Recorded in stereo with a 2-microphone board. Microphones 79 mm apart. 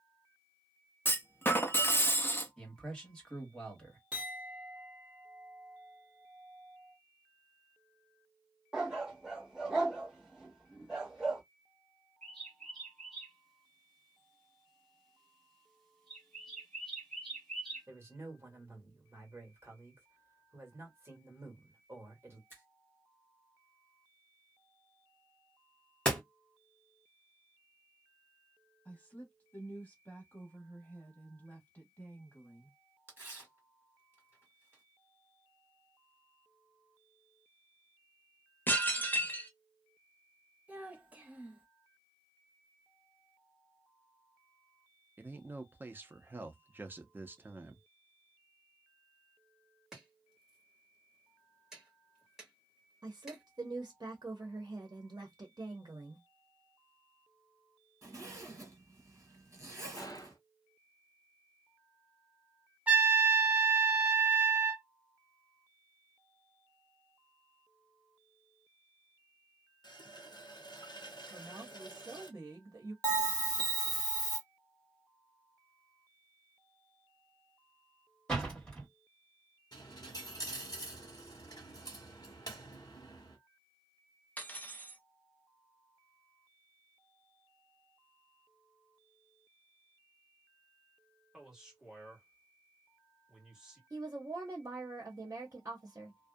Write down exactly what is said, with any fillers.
The impressions grew wilder. There is no one among you, my brave colleagues, who has not seen the moon, or it'll... I slipped the noose back over her head and left it dangling. It ain't no place for health just at this time. I slipped the noose back over her head and left it dangling. Her mouth was so big that you... Tell us, Squire, when you see... He was a warm admirer of the American officer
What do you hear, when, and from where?
1.1 s a clunk: 25° left (ahead or behind), 0.5 m
2.6 s a man speaking: 10° left (ahead or behind), 1.4 m
4.1 s a clink: 15° right (ahead or behind), 0.7 m
8.7 s a dog barking: 10° right (ahead or behind), 1.0 m
12.2 s a bird: 5° left (ahead or behind), 1.2 m
17.9 s a man speaking: 30° right (ahead or behind), 1.5 m
22.5 s a finger snap: 30° right (ahead or behind), 1.1 m
26.1 s a door slam: 10° left (ahead or behind), 1.1 m
28.9 s a woman speaking: 20° left (ahead or behind), 0.7 m
33.1 s tearing paper: 30° right (ahead or behind), 1.6 m
38.7 s dishes clattering: 25° left (ahead or behind), 0.6 m
40.7 s a child speaking: 20° right (ahead or behind), 0.8 m
45.2 s a man speaking: 25° right (ahead or behind), 0.5 m
49.9 s chopping: 5° right (ahead or behind), 1.5 m
53.0 s a woman speaking: 50° right (ahead or behind), 0.7 m
58.0 s a zipper: 40° right (ahead or behind), 1.8 m
60.0 s a gunshot: 50° left (ahead or behind), 0.7 m
62.9 s a trumpet: 20° right (ahead or behind), 0.6 m
69.8 s a running tap: 60° left (ahead or behind), 0.6 m
71.3 s a woman speaking: 40° right (ahead or behind), 0.9 m
73.0 s a bell: 50° right (ahead or behind), 0.8 m
78.3 s a door slam: 10° left (ahead or behind), 1.3 m
79.7 s a dropped coin: 50° left (ahead or behind), 1.0 m
84.4 s cutlery clinking: 20° left (ahead or behind), 0.6 m
91.3 s a man speaking: 10° right (ahead or behind), 1.4 m
93.9 s a woman speaking: 35° right (ahead or behind), 0.9 m